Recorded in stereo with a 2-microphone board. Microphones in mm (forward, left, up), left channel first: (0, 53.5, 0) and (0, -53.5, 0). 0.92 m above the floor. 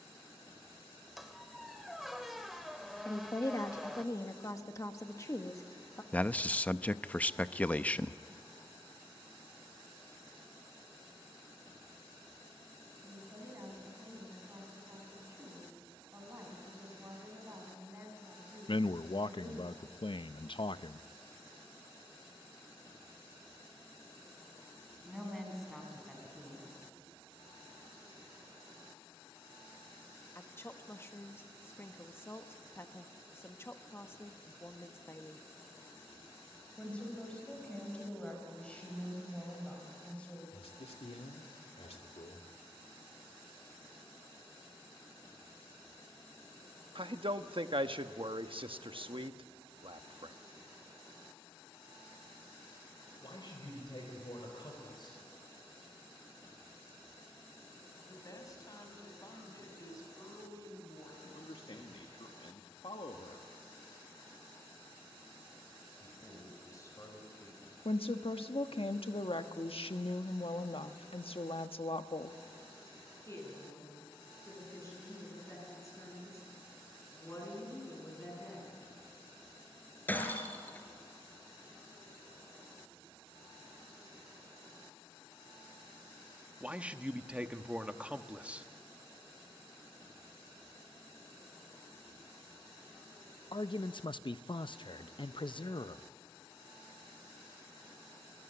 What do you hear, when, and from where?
1.2 s a squeak: centre (ahead or behind), 1.1 m
3.0 s a woman speaking: 30° left (ahead or behind), 1.5 m
6.1 s a man speaking: 15° left (ahead or behind), 0.7 m
13.0 s a woman speaking: 25° right (ahead or behind), 6.5 m
18.7 s a man speaking: 55° left (ahead or behind), 0.6 m
25.1 s a woman speaking: centre (ahead or behind), 6.5 m
30.4 s a woman speaking: 20° left (ahead or behind), 1.1 m
36.8 s a woman speaking: 10° left (ahead or behind), 4.5 m
40.5 s a man speaking: 80° left, 2.5 m
47.0 s a man speaking: 55° right (ahead or behind), 1.0 m
53.2 s a man speaking: 50° left (ahead or behind), 4 m
58.1 s a woman speaking: 35° left (ahead or behind), 5.5 m
61.2 s a man speaking: 60° left (ahead or behind), 1.5 m
66.0 s a man speaking: 30° left (ahead or behind), 4.5 m
67.8 s a woman speaking: 60° left (ahead or behind), 1.2 m
73.3 s a woman speaking: 30° left (ahead or behind), 9.5 m
80.1 s breaking glass: 15° left (ahead or behind), 2.5 m
86.6 s a man speaking: 10° right (ahead or behind), 1.1 m
93.5 s a man speaking: 50° left (ahead or behind), 0.6 m